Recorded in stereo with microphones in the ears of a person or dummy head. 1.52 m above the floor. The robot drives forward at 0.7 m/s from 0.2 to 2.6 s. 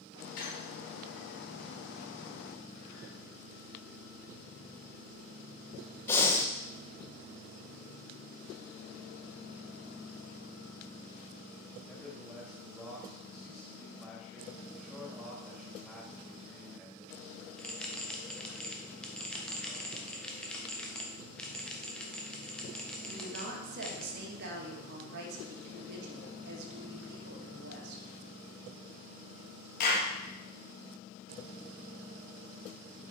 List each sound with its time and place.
0.4 s a squeak: 60° left (ahead or behind), 4 m; by 3.1 s 75° left (ahead or behind), 3.5 m
6.1 s breathing: 15° left (ahead or behind), 0.9 m
11.9 s a man speaking: centre (ahead or behind), 3 m
17.6 s a bell: 5° left (ahead or behind), 1.3 m
23.0 s a woman speaking: 65° right (ahead or behind), 2 m
29.8 s a clap: 60° left (ahead or behind), 2 m